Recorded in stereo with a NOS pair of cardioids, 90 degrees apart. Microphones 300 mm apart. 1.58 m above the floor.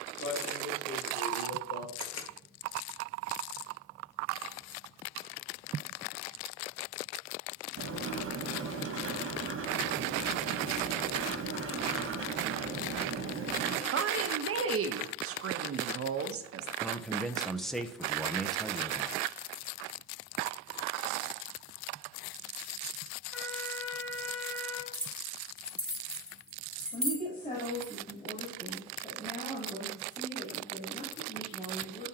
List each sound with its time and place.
0.2 s a man speaking: 45° left, 3 m; by 1.9 s 35° left, 4.5 m
2.0 s a camera shutter: 55° left, 1.0 m
7.8 s writing: 40° right, 1.3 m
13.9 s a woman speaking: 45° right, 0.9 m
16.8 s a man speaking: straight ahead, 0.5 m
23.3 s a trumpet: 45° left, 3.5 m
24.9 s keys jangling: 5° left, 1.6 m
26.9 s a woman speaking: 30° left, 3.5 m